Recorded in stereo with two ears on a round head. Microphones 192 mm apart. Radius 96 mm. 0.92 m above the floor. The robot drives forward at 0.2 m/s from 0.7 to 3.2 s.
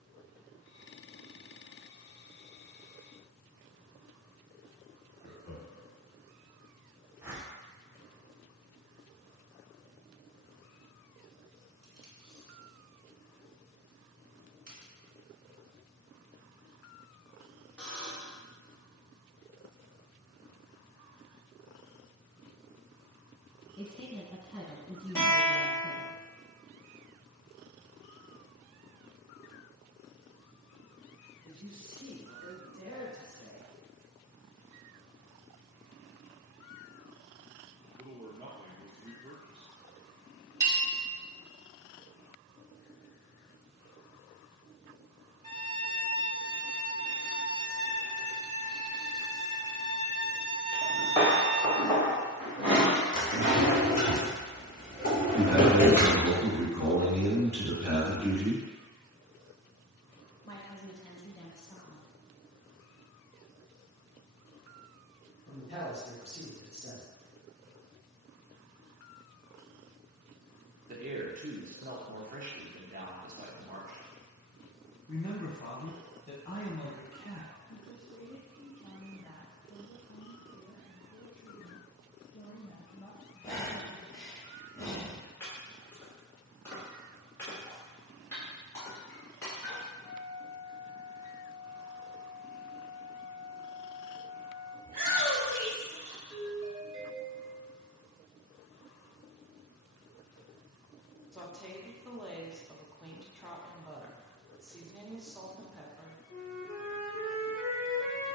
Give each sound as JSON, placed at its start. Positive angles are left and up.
{"t": 5.2, "sound": "laughter", "side_deg": 30, "distance_m": 0.7}
{"t": 7.2, "sound": "a whoosh", "side_deg": -10, "distance_m": 0.7}
{"t": 11.8, "sound": "tape being pulled", "side_deg": -50, "distance_m": 1.2}
{"t": 17.8, "sound": "a buzzer", "side_deg": 5, "distance_m": 0.8}
{"t": 23.8, "sound": "a woman speaking", "side_deg": 5, "distance_m": 0.8}
{"t": 25.1, "sound": "a guitar", "side_deg": 15, "distance_m": 1.5}
{"t": 31.4, "sound": "a man speaking", "side_deg": -45, "distance_m": 1.4}
{"t": 38.0, "sound": "a man speaking", "side_deg": -25, "distance_m": 0.5}
{"t": 40.6, "sound": "a bell", "side_deg": -15, "distance_m": 1.1}
{"t": 45.4, "sound": "a violin", "side_deg": -35, "distance_m": 0.5}
{"t": 50.7, "sound": "footsteps", "side_deg": 10, "distance_m": 1.0}
{"t": 53.1, "sound": "a drawer", "side_deg": 40, "distance_m": 1.2}
{"t": 55.3, "sound": "a man speaking", "side_deg": -15, "distance_m": 1.4}
{"t": 60.4, "sound": "a woman speaking", "side_deg": 15, "distance_m": 0.7}
{"t": 65.5, "sound": "a man speaking", "side_deg": 35, "distance_m": 2.0}
{"t": 70.9, "sound": "a man speaking", "side_deg": -35, "distance_m": 0.7}
{"t": 75.1, "sound": "a man speaking", "side_deg": 25, "distance_m": 0.7}
{"t": 77.7, "sound": "a woman speaking", "side_deg": 40, "distance_m": 1.1}
{"t": 83.4, "sound": "breathing", "side_deg": 15, "distance_m": 0.7}
{"t": 85.4, "sound": "chopping", "side_deg": 10, "distance_m": 1.9}
{"t": 90.0, "sound": "a flute", "side_deg": -15, "distance_m": 1.6}
{"t": 94.8, "sound": "a shout", "side_deg": -25, "distance_m": 1.6}
{"t": 96.3, "sound": "a doorbell", "side_deg": -10, "distance_m": 1.1}
{"t": 101.3, "sound": "a woman speaking", "side_deg": 0, "distance_m": 0.6}
{"t": 106.3, "sound": "a flute", "side_deg": 30, "distance_m": 1.1}